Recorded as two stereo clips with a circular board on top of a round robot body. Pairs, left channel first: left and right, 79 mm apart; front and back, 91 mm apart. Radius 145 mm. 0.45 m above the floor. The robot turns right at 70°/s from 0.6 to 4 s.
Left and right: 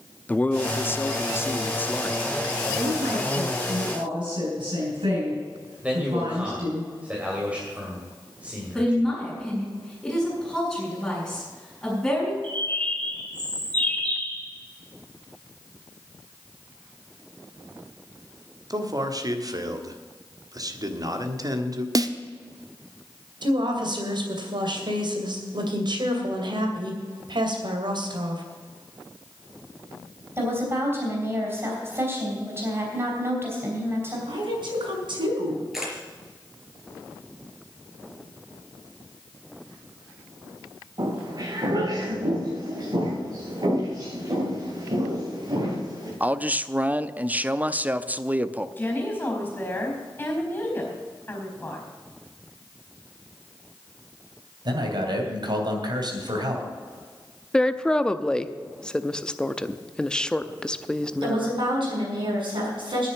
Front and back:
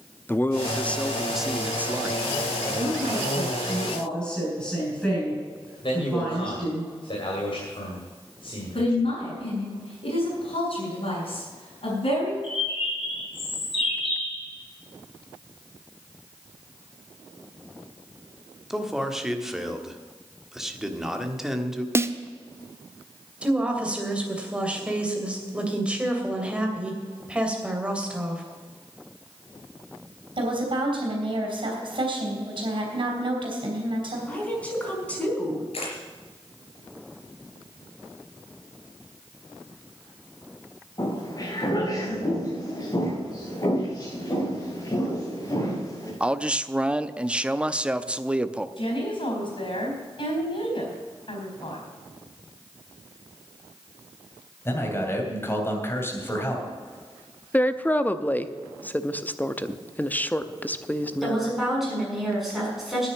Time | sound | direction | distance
0.3 | a man speaking | 45° left | 0.8 m
2.8 | a woman speaking | 165° right | 7 m
5.8 | a man speaking | 15° right | 3 m
8.8 | a woman speaking | 10° left | 6 m
12.4 | a bird | 15° left | 6 m
18.7 | a man speaking | 95° right | 1.7 m
21.9 | a snare drum | 120° right | 1.0 m
23.4 | a woman speaking | 100° right | 2.5 m
30.4 | a woman speaking | 145° right | 4 m
34.3 | a woman speaking | 75° right | 4.5 m
35.7 | a camera shutter | 5° right | 4 m
41.0 | footsteps | 50° right | 2.5 m
46.2 | a man speaking | 120° right | 0.7 m
48.8 | a woman speaking | 25° left | 5 m
54.6 | a man speaking | 65° right | 3 m
57.5 | a woman speaking | 30° left | 0.9 m
61.2 | a woman speaking | 90° right | 6.5 m